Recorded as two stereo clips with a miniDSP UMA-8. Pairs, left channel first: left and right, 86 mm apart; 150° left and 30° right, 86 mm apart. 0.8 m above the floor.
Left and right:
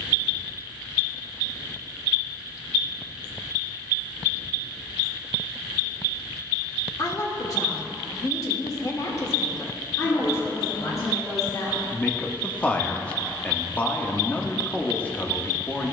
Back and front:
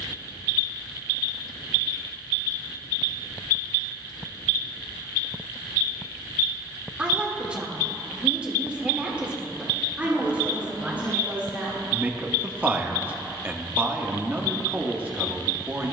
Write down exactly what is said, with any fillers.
I like the job. We need to use him and his paper. I'm always looking for money when it goes bad. Make up the fires and buy another coal scuttle before you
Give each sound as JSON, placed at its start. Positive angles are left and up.
{"t": 7.0, "sound": "a woman speaking", "azimuth_deg": 45, "distance_m": 1.8}
{"t": 10.0, "sound": "a woman speaking", "azimuth_deg": 40, "distance_m": 2.5}
{"t": 11.9, "sound": "a man speaking", "azimuth_deg": 25, "distance_m": 1.1}